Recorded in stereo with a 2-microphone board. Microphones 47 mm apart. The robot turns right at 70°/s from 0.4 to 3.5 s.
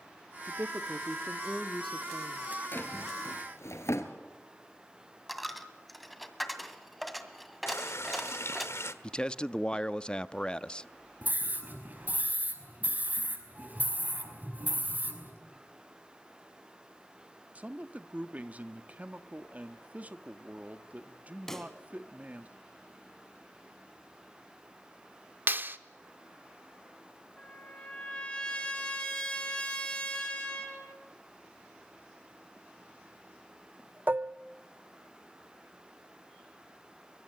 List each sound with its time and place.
0.5 s a woman speaking: 90° right, 0.9 m; by 2.6 s 60° left, 0.9 m
2.7 s a drawer: 45° left (ahead or behind), 2.5 m; by 4.1 s 80° left, 2.5 m
5.3 s a dropped coin: centre (ahead or behind), 2.0 m
7.7 s a running tap: 70° left (ahead or behind), 1.3 m
9.0 s a man speaking: 20° left (ahead or behind), 0.5 m
11.2 s a scream: 40° right (ahead or behind), 4.5 m
17.6 s a man speaking: 35° right (ahead or behind), 1.1 m
21.5 s a pop: 10° left (ahead or behind), 2.5 m
25.5 s a clap: 50° right (ahead or behind), 0.9 m
27.4 s a trumpet: 20° left (ahead or behind), 9.5 m
34.1 s dishes clattering: 40° right (ahead or behind), 0.6 m